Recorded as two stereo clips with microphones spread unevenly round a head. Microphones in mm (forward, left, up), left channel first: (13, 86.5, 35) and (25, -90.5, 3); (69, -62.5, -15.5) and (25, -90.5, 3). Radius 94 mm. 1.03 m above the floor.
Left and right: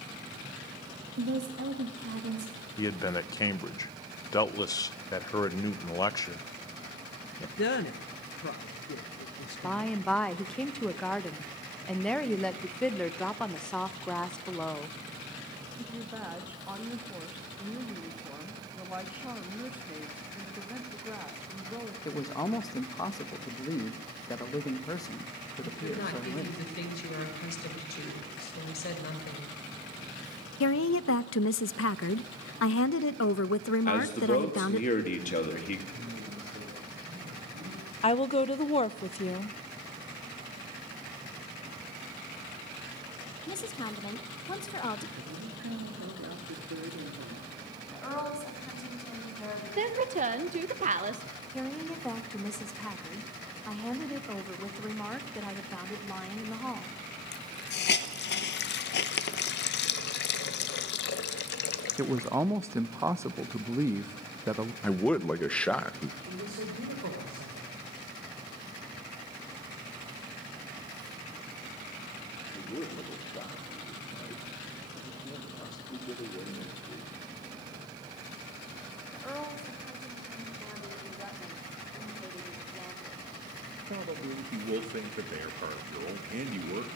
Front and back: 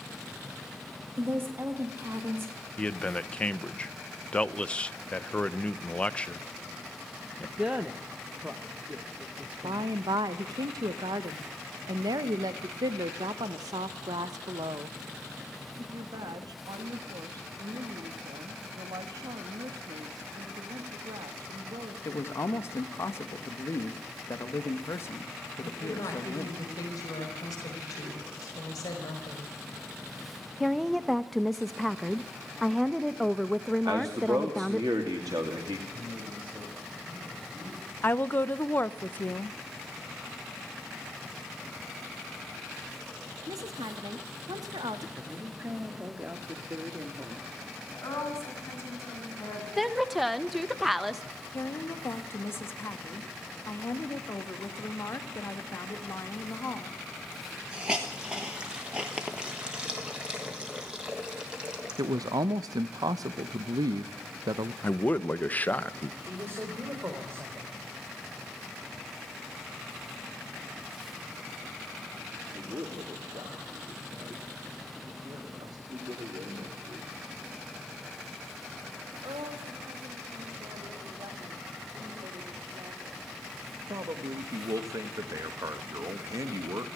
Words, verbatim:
Those elegant cabins. He had been at Cambridge. Doubtless had heard Newton lecture. Done. By and by, he came to a garden, and there he let the fiddler drop on the soft grass below. With your badge on your horse and your uniform, the light shone in your face and the winter grass and rose. It was almost impossible to believe that a living person could appear so limp. Carrying it back to Missus Packard, I handed it over with the remark that I had found it. As the boats neared each other, he... I will go to the wharf with you. Missus Condiment, once we're out... Earls of Huntington... Then return to the palace. Carrying it back to Missus Packard, I handed it over with the remark that I had found it lying in the hall. It was almost impossible to believe that a... I would, like a shot. It was so beautiful. Probably wolfing that they are part of your own handiwork.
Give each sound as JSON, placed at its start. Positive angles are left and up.
{"t": 1.2, "sound": "a woman speaking", "azimuth_deg": -95, "distance_m": 2.0}
{"t": 2.8, "sound": "a man speaking", "azimuth_deg": 20, "distance_m": 0.7}
{"t": 7.6, "sound": "a woman speaking", "azimuth_deg": 120, "distance_m": 0.8}
{"t": 9.6, "sound": "a woman speaking", "azimuth_deg": -175, "distance_m": 0.9}
{"t": 15.8, "sound": "a woman speaking", "azimuth_deg": -165, "distance_m": 1.9}
{"t": 22.1, "sound": "a man speaking", "azimuth_deg": 20, "distance_m": 1.3}
{"t": 25.6, "sound": "a woman speaking", "azimuth_deg": 60, "distance_m": 5.0}
{"t": 30.6, "sound": "a woman speaking", "azimuth_deg": 115, "distance_m": 0.6}
{"t": 33.9, "sound": "a man speaking", "azimuth_deg": 145, "distance_m": 2.5}
{"t": 35.9, "sound": "a man speaking", "azimuth_deg": -65, "distance_m": 6.5}
{"t": 38.0, "sound": "a woman speaking", "azimuth_deg": 35, "distance_m": 0.6}
{"t": 43.5, "sound": "a woman speaking", "azimuth_deg": 165, "distance_m": 1.3}
{"t": 45.2, "sound": "a woman speaking", "azimuth_deg": -85, "distance_m": 2.0}
{"t": 47.9, "sound": "a woman speaking", "azimuth_deg": 5, "distance_m": 7.5}
{"t": 49.8, "sound": "a woman speaking", "azimuth_deg": -50, "distance_m": 0.9}
{"t": 51.5, "sound": "a woman speaking", "azimuth_deg": 5, "distance_m": 1.8}
{"t": 57.3, "sound": "a hiss", "azimuth_deg": 120, "distance_m": 1.1}
{"t": 62.0, "sound": "a man speaking", "azimuth_deg": -155, "distance_m": 0.7}
{"t": 64.8, "sound": "a man speaking", "azimuth_deg": 5, "distance_m": 0.9}
{"t": 66.2, "sound": "a man speaking", "azimuth_deg": -105, "distance_m": 4.0}
{"t": 72.5, "sound": "a man speaking", "azimuth_deg": 165, "distance_m": 2.0}
{"t": 79.1, "sound": "a woman speaking", "azimuth_deg": -170, "distance_m": 3.0}
{"t": 83.9, "sound": "a man speaking", "azimuth_deg": -125, "distance_m": 1.6}